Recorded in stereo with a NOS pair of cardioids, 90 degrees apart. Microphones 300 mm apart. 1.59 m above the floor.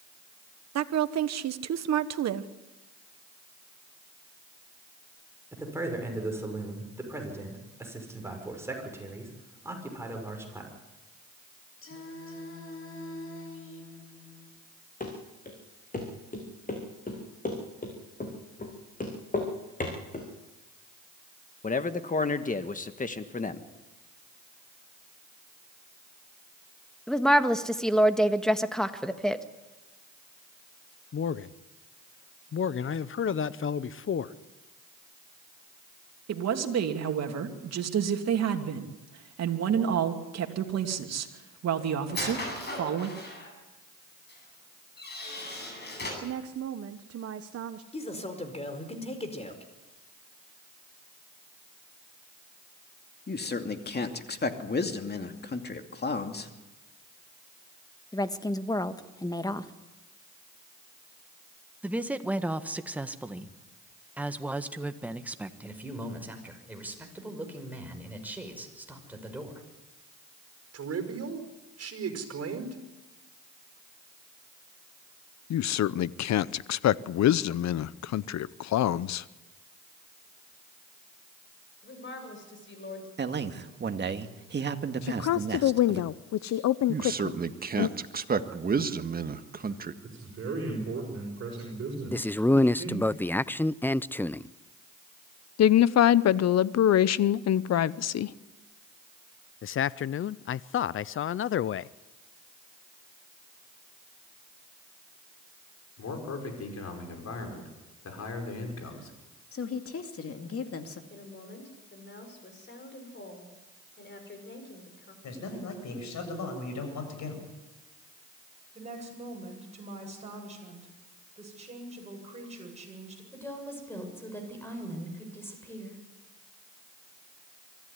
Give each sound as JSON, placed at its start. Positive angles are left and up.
{"t": 0.8, "sound": "a woman speaking", "azimuth_deg": -60, "distance_m": 1.3}
{"t": 5.5, "sound": "a man speaking", "azimuth_deg": -10, "distance_m": 6.0}
{"t": 11.8, "sound": "singing", "azimuth_deg": 45, "distance_m": 6.0}
{"t": 15.0, "sound": "running footsteps", "azimuth_deg": 30, "distance_m": 7.0}
{"t": 21.6, "sound": "a man speaking", "azimuth_deg": 25, "distance_m": 1.8}
{"t": 27.1, "sound": "a woman speaking", "azimuth_deg": 0, "distance_m": 1.6}
{"t": 31.1, "sound": "a man speaking", "azimuth_deg": 45, "distance_m": 1.0}
{"t": 36.3, "sound": "a woman speaking", "azimuth_deg": -60, "distance_m": 3.0}
{"t": 42.1, "sound": "a squeak", "azimuth_deg": 35, "distance_m": 9.5}
{"t": 46.2, "sound": "a woman speaking", "azimuth_deg": -50, "distance_m": 1.3}
{"t": 47.9, "sound": "a man speaking", "azimuth_deg": 20, "distance_m": 4.5}
{"t": 53.3, "sound": "a man speaking", "azimuth_deg": 35, "distance_m": 2.5}
{"t": 58.1, "sound": "a woman speaking", "azimuth_deg": 15, "distance_m": 1.5}
{"t": 61.8, "sound": "a woman speaking", "azimuth_deg": -5, "distance_m": 1.6}
{"t": 65.6, "sound": "a man speaking", "azimuth_deg": -5, "distance_m": 6.0}
{"t": 70.7, "sound": "a man speaking", "azimuth_deg": -55, "distance_m": 5.0}
{"t": 75.5, "sound": "a man speaking", "azimuth_deg": 65, "distance_m": 0.8}
{"t": 81.8, "sound": "a woman speaking", "azimuth_deg": 40, "distance_m": 8.0}
{"t": 83.2, "sound": "a man speaking", "azimuth_deg": -35, "distance_m": 1.9}
{"t": 85.0, "sound": "a woman speaking", "azimuth_deg": 65, "distance_m": 0.7}
{"t": 86.9, "sound": "a man speaking", "azimuth_deg": -30, "distance_m": 1.6}
{"t": 90.0, "sound": "a man speaking", "azimuth_deg": -45, "distance_m": 6.0}
{"t": 92.1, "sound": "a man speaking", "azimuth_deg": 5, "distance_m": 0.6}
{"t": 95.6, "sound": "a woman speaking", "azimuth_deg": 60, "distance_m": 0.8}
{"t": 99.6, "sound": "a man speaking", "azimuth_deg": 45, "distance_m": 0.5}
{"t": 106.0, "sound": "a man speaking", "azimuth_deg": 60, "distance_m": 5.5}
{"t": 109.5, "sound": "a woman speaking", "azimuth_deg": 50, "distance_m": 2.5}
{"t": 111.1, "sound": "a woman speaking", "azimuth_deg": 35, "distance_m": 6.5}
{"t": 115.2, "sound": "a man speaking", "azimuth_deg": 70, "distance_m": 7.0}
{"t": 118.8, "sound": "a woman speaking", "azimuth_deg": -20, "distance_m": 8.5}
{"t": 123.3, "sound": "a woman speaking", "azimuth_deg": 10, "distance_m": 7.5}